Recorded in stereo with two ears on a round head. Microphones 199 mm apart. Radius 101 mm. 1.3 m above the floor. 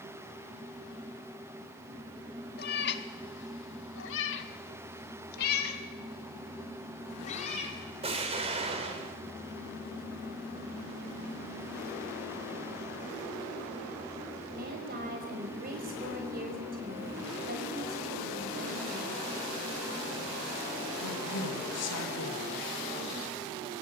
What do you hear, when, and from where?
2.6 s a cat meowing: 45° left (ahead or behind), 1.4 m; by 7.8 s 30° left (ahead or behind), 3.5 m
8.0 s an explosion: 30° right (ahead or behind), 3 m
14.5 s a woman speaking: 40° right (ahead or behind), 6 m
21.0 s a woman speaking: 75° left (ahead or behind), 4.5 m